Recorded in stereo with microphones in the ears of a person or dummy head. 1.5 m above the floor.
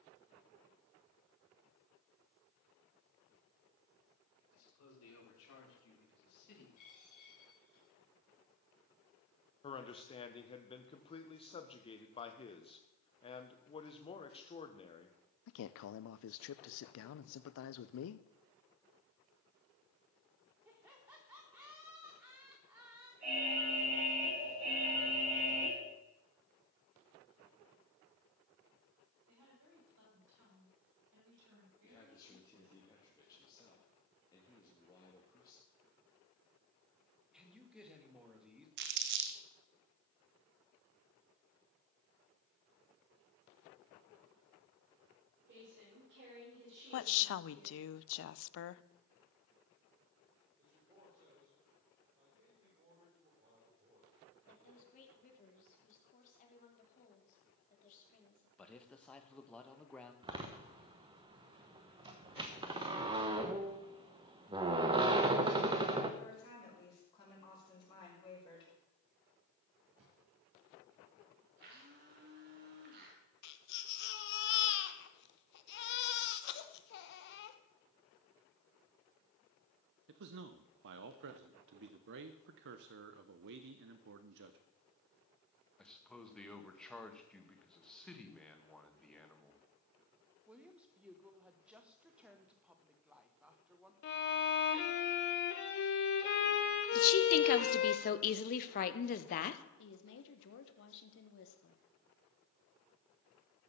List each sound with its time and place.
4.5 s a man speaking: 85° left, 5 m; by 6.7 s 50° left (ahead or behind), 3.5 m
6.8 s a dropped coin: 35° left (ahead or behind), 4 m
9.6 s a man speaking: 30° left (ahead or behind), 1.1 m
15.5 s a man speaking: 65° left (ahead or behind), 0.5 m
20.6 s laughter: 20° right (ahead or behind), 3 m
23.2 s an alarm: 85° right, 7 m
29.3 s a woman speaking: 85° right, 9 m
31.8 s a man speaking: 20° left (ahead or behind), 2.0 m
37.3 s a man speaking: 5° right (ahead or behind), 2 m
38.8 s crumpling: 55° right (ahead or behind), 0.9 m
45.5 s a woman speaking: 60° right (ahead or behind), 5.5 m
46.9 s a woman speaking: 65° left (ahead or behind), 0.6 m
50.6 s a man speaking: 40° right (ahead or behind), 5.5 m
54.5 s a woman speaking: 40° left (ahead or behind), 3 m
58.6 s a man speaking: 5° left (ahead or behind), 1.3 m
60.2 s a door slam: 25° right (ahead or behind), 1.1 m
66.2 s a woman speaking: 25° left (ahead or behind), 5.5 m
70.0 s a drawer: 70° right (ahead or behind), 5.5 m
71.6 s a blender: 50° right (ahead or behind), 2.5 m
73.4 s a baby crying: 55° left (ahead or behind), 1.1 m
80.1 s a man speaking: 55° right (ahead or behind), 0.7 m
85.8 s a man speaking: centre (ahead or behind), 1.6 m
90.5 s a woman speaking: 5° right (ahead or behind), 1.3 m
94.0 s a violin: 50° left (ahead or behind), 0.9 m
97.0 s a woman speaking: 45° left (ahead or behind), 1.1 m
99.8 s a woman speaking: 65° left (ahead or behind), 1.2 m